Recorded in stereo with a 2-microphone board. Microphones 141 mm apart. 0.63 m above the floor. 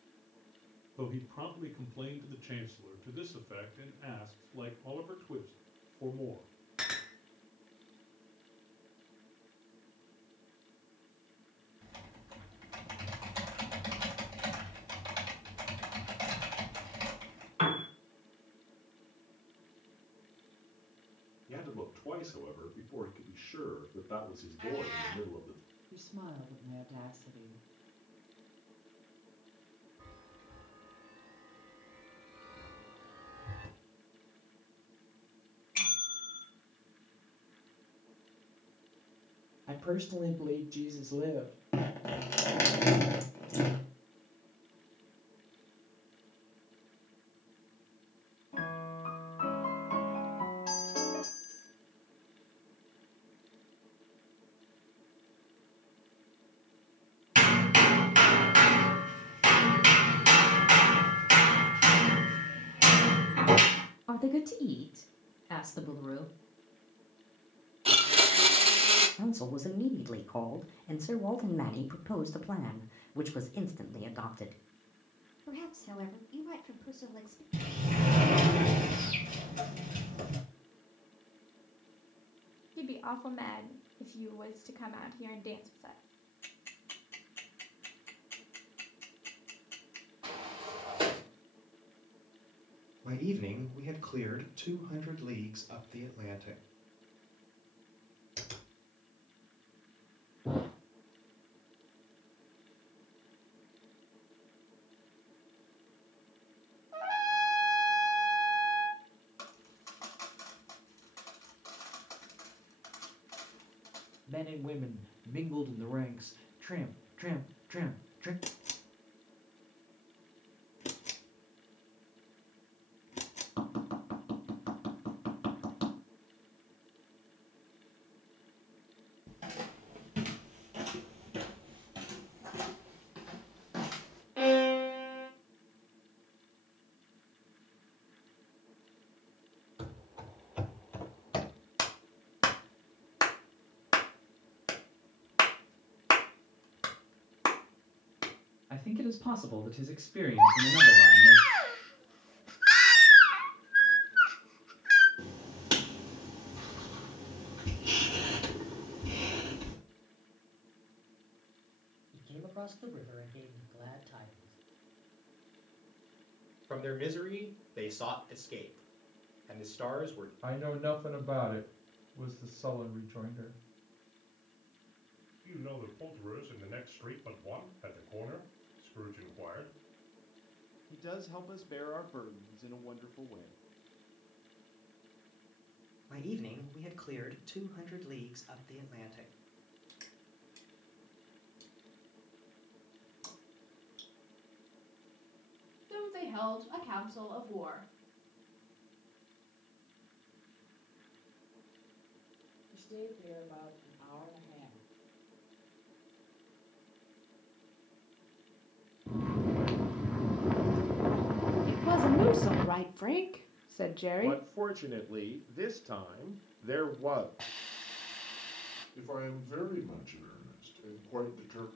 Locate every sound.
1.0 s a man speaking: 25° right (ahead or behind), 1.2 m
6.8 s a clink: 5° right (ahead or behind), 0.7 m
11.8 s typing on a keyboard: 30° right (ahead or behind), 2 m
17.6 s a piano: 50° right (ahead or behind), 2.5 m
21.5 s a man speaking: 30° left (ahead or behind), 1.3 m
24.6 s a cat meowing: 50° right (ahead or behind), 1.1 m
25.9 s a woman speaking: 45° right (ahead or behind), 1.0 m
30.0 s a chime: 20° right (ahead or behind), 2.5 m
35.8 s a bell: 85° left, 1.1 m
39.7 s a woman speaking: 25° right (ahead or behind), 0.8 m
41.7 s dripping: 20° left (ahead or behind), 1.1 m
48.5 s a piano: 60° left (ahead or behind), 0.8 m
50.7 s a doorbell: 30° left (ahead or behind), 3 m
57.4 s hammering: 60° right (ahead or behind), 0.8 m
64.1 s a woman speaking: 25° left (ahead or behind), 0.7 m
67.8 s a blender: 45° right (ahead or behind), 0.5 m
69.2 s a man speaking: 15° left (ahead or behind), 0.8 m
75.5 s a woman speaking: 30° left (ahead or behind), 0.8 m
77.5 s a sliding door: 75° right (ahead or behind), 1.8 m
82.8 s a woman speaking: 25° left (ahead or behind), 0.7 m
86.4 s ticking: 15° left (ahead or behind), 0.8 m
90.2 s a sliding door: 35° right (ahead or behind), 1.2 m
93.0 s a man speaking: 65° right (ahead or behind), 1.6 m
98.4 s a finger snap: 60° right (ahead or behind), 2 m
100.5 s a thud: centre (ahead or behind), 0.9 m
106.9 s a trumpet: 30° right (ahead or behind), 1.8 m
109.4 s a dropped coin: 25° left (ahead or behind), 1.4 m
114.3 s a man speaking: 15° right (ahead or behind), 0.8 m
118.4 s a camera shutter: 55° left (ahead or behind), 0.5 m
123.6 s tapping: 40° left (ahead or behind), 2.5 m
129.3 s footsteps: 60° right (ahead or behind), 1.5 m; by 134.2 s centre (ahead or behind), 2.0 m
134.4 s a violin: 10° right (ahead or behind), 1.2 m
139.8 s running footsteps: 45° right (ahead or behind), 0.8 m; by 141.5 s 40° left (ahead or behind), 0.8 m
141.8 s a clap: 25° left (ahead or behind), 0.8 m
148.7 s a man speaking: 10° right (ahead or behind), 1.3 m
150.4 s a baby crying: 5° left (ahead or behind), 0.6 m
155.2 s writing: 30° right (ahead or behind), 2 m
162.1 s a man speaking: 35° right (ahead or behind), 1.0 m
166.7 s a man speaking: 5° right (ahead or behind), 1.7 m
170.4 s a woman speaking: 15° right (ahead or behind), 2.5 m
175.4 s a man speaking: 20° right (ahead or behind), 2.5 m
180.9 s a man speaking: 30° left (ahead or behind), 0.7 m
186.1 s a man speaking: 5° left (ahead or behind), 1.4 m
189.9 s crushing: 20° right (ahead or behind), 2.5 m
195.9 s a woman speaking: 25° right (ahead or behind), 1.7 m
202.7 s a woman speaking: 30° left (ahead or behind), 1.5 m
209.1 s snoring: 10° right (ahead or behind), 0.6 m
211.7 s a woman speaking: 35° left (ahead or behind), 0.6 m
214.2 s a man speaking: 25° right (ahead or behind), 0.6 m
217.4 s a hiss: 5° left (ahead or behind), 0.9 m
218.9 s a man speaking: 30° left (ahead or behind), 1.8 m